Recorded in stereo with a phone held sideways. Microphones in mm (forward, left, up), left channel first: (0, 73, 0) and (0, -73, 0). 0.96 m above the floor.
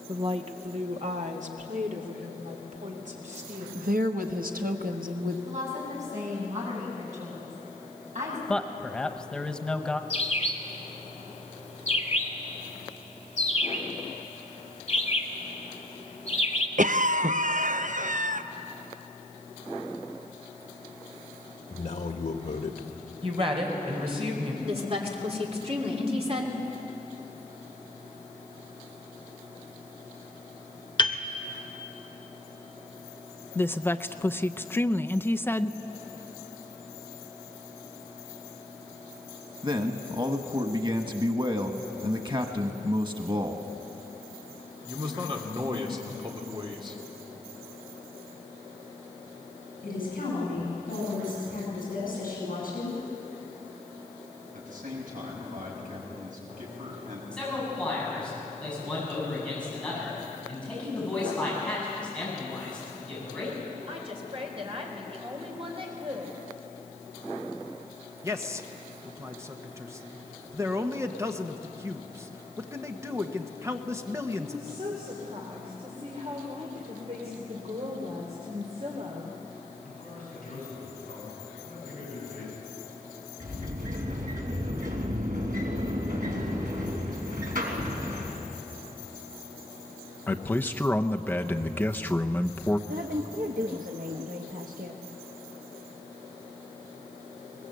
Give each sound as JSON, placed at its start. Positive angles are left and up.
{"t": 0.1, "sound": "a woman speaking", "side_deg": -40, "distance_m": 0.9}
{"t": 3.8, "sound": "a woman speaking", "side_deg": -75, "distance_m": 1.0}
{"t": 5.5, "sound": "a woman speaking", "side_deg": -60, "distance_m": 7.0}
{"t": 8.5, "sound": "a man speaking", "side_deg": 5, "distance_m": 1.0}
{"t": 10.1, "sound": "a bird", "side_deg": 50, "distance_m": 1.3}
{"t": 16.8, "sound": "a cough", "side_deg": -60, "distance_m": 0.6}
{"t": 21.7, "sound": "a man speaking", "side_deg": 65, "distance_m": 1.3}
{"t": 23.2, "sound": "a woman speaking", "side_deg": -40, "distance_m": 3.5}
{"t": 24.6, "sound": "a woman speaking", "side_deg": -45, "distance_m": 3.0}
{"t": 31.0, "sound": "a piano", "side_deg": 35, "distance_m": 0.7}
{"t": 33.5, "sound": "a woman speaking", "side_deg": 15, "distance_m": 0.5}
{"t": 39.6, "sound": "a man speaking", "side_deg": -30, "distance_m": 1.4}
{"t": 44.8, "sound": "a man speaking", "side_deg": -35, "distance_m": 3.0}
{"t": 49.8, "sound": "a woman speaking", "side_deg": 70, "distance_m": 9.5}
{"t": 54.5, "sound": "a man speaking", "side_deg": -65, "distance_m": 6.0}
{"t": 57.3, "sound": "a man speaking", "side_deg": 5, "distance_m": 8.5}
{"t": 63.9, "sound": "a woman speaking", "side_deg": -40, "distance_m": 4.0}
{"t": 68.2, "sound": "a man speaking", "side_deg": -20, "distance_m": 1.1}
{"t": 74.4, "sound": "a woman speaking", "side_deg": -45, "distance_m": 2.5}
{"t": 79.8, "sound": "a man speaking", "side_deg": 60, "distance_m": 8.0}
{"t": 83.4, "sound": "a sliding door", "side_deg": -75, "distance_m": 3.0}
{"t": 90.3, "sound": "a man speaking", "side_deg": 10, "distance_m": 0.9}
{"t": 92.9, "sound": "a woman speaking", "side_deg": -70, "distance_m": 1.0}